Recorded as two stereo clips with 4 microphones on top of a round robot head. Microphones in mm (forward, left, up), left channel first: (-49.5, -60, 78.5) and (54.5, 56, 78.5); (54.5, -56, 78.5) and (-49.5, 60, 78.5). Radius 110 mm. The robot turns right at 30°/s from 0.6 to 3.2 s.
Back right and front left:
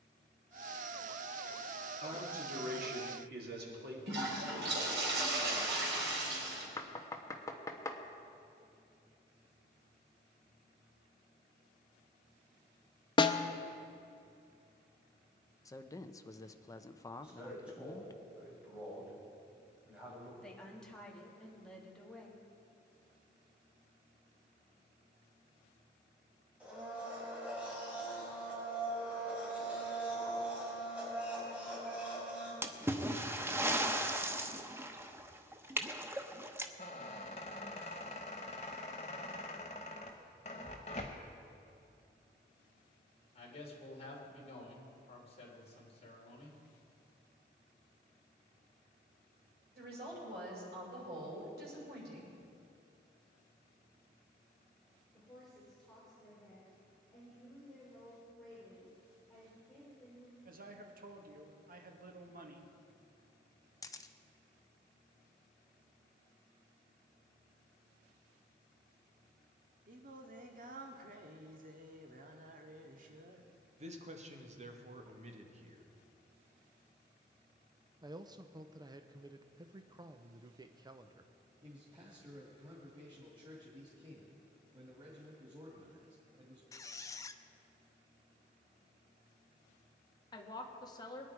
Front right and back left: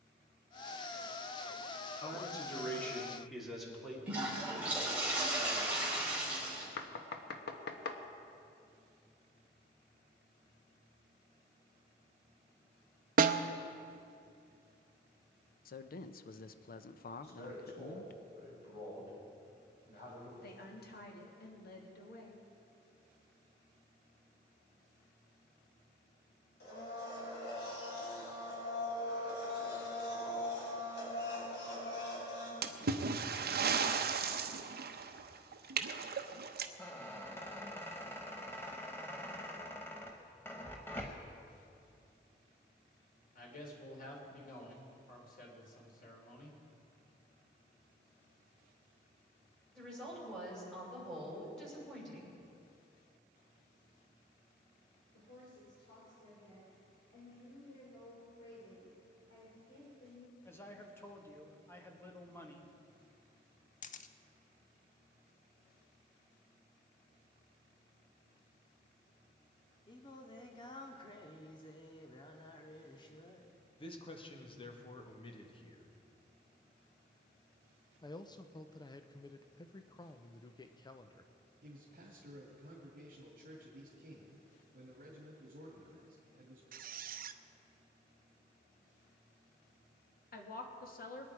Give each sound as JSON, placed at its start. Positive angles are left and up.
{"t": 2.0, "sound": "a man speaking", "azimuth_deg": 5, "distance_m": 3.0}
{"t": 4.1, "sound": "a toilet flushing", "azimuth_deg": 50, "distance_m": 4.0}
{"t": 6.8, "sound": "knocking", "azimuth_deg": -60, "distance_m": 1.0}
{"t": 13.2, "sound": "a snare drum", "azimuth_deg": 165, "distance_m": 0.6}
{"t": 15.7, "sound": "a man speaking", "azimuth_deg": -65, "distance_m": 0.7}
{"t": 17.1, "sound": "a man speaking", "azimuth_deg": -35, "distance_m": 7.0}
{"t": 20.4, "sound": "a woman speaking", "azimuth_deg": -45, "distance_m": 2.0}
{"t": 26.6, "sound": "a blender", "azimuth_deg": -35, "distance_m": 5.0}
{"t": 32.6, "sound": "a splash", "azimuth_deg": 125, "distance_m": 0.9}
{"t": 36.8, "sound": "a squeak", "azimuth_deg": -115, "distance_m": 0.9}
{"t": 43.4, "sound": "a man speaking", "azimuth_deg": -80, "distance_m": 3.5}
{"t": 49.7, "sound": "a woman speaking", "azimuth_deg": 35, "distance_m": 6.0}
{"t": 55.1, "sound": "a woman speaking", "azimuth_deg": -45, "distance_m": 4.0}
{"t": 60.5, "sound": "a man speaking", "azimuth_deg": 25, "distance_m": 1.7}
{"t": 63.8, "sound": "a camera shutter", "azimuth_deg": -65, "distance_m": 0.8}
{"t": 69.9, "sound": "singing", "azimuth_deg": 15, "distance_m": 1.1}
{"t": 73.8, "sound": "a man speaking", "azimuth_deg": 5, "distance_m": 1.6}
{"t": 78.0, "sound": "a man speaking", "azimuth_deg": 0, "distance_m": 0.7}
{"t": 81.6, "sound": "a man speaking", "azimuth_deg": 110, "distance_m": 2.0}
{"t": 86.7, "sound": "a squeak", "azimuth_deg": 160, "distance_m": 0.6}
{"t": 90.3, "sound": "a woman speaking", "azimuth_deg": -70, "distance_m": 1.9}